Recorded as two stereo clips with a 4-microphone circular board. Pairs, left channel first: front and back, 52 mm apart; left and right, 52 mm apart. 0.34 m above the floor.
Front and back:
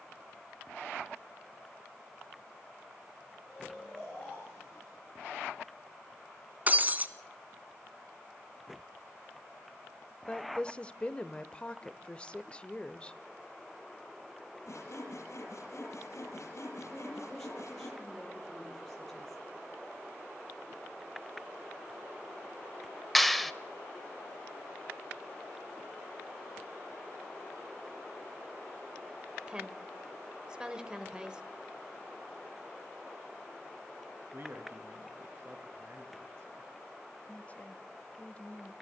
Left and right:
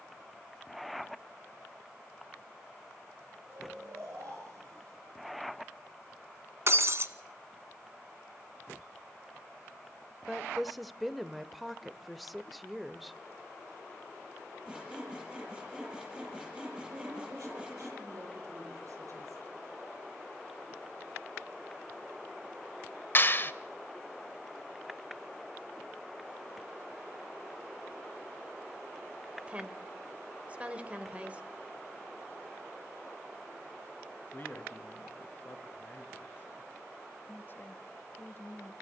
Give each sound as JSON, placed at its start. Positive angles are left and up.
{"t": 3.5, "sound": "snoring", "azimuth_deg": -75, "distance_m": 9.0}
{"t": 6.7, "sound": "breaking glass", "azimuth_deg": -125, "distance_m": 1.3}
{"t": 10.3, "sound": "a woman speaking", "azimuth_deg": 0, "distance_m": 0.8}
{"t": 14.7, "sound": "sawing", "azimuth_deg": -20, "distance_m": 7.0}
{"t": 16.9, "sound": "a woman speaking", "azimuth_deg": -85, "distance_m": 9.0}
{"t": 23.1, "sound": "a clap", "azimuth_deg": 90, "distance_m": 0.9}
{"t": 29.5, "sound": "a woman speaking", "azimuth_deg": -130, "distance_m": 1.4}
{"t": 34.3, "sound": "a man speaking", "azimuth_deg": 140, "distance_m": 4.0}
{"t": 37.3, "sound": "a woman speaking", "azimuth_deg": 55, "distance_m": 1.4}